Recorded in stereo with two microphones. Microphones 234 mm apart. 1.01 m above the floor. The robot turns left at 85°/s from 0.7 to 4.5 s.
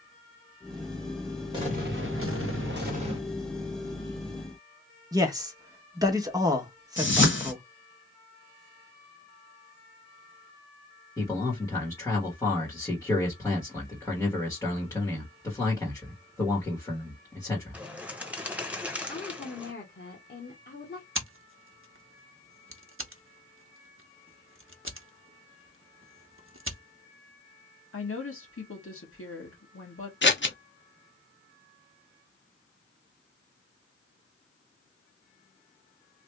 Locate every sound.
1.5 s an explosion: 20° right, 1.8 m; by 3.2 s 165° right, 1.8 m
5.1 s a man speaking: 15° right (ahead or behind), 1.1 m
7.0 s a whoosh: 55° left (ahead or behind), 1.5 m
11.2 s a man speaking: 15° left (ahead or behind), 1.4 m
17.7 s a bird: 5° right (ahead or behind), 0.8 m
19.1 s a woman speaking: 45° left (ahead or behind), 1.1 m
21.1 s scissors: 60° right (ahead or behind), 0.8 m
27.9 s a woman speaking: 65° left (ahead or behind), 1.6 m
30.2 s scissors: 50° left (ahead or behind), 0.9 m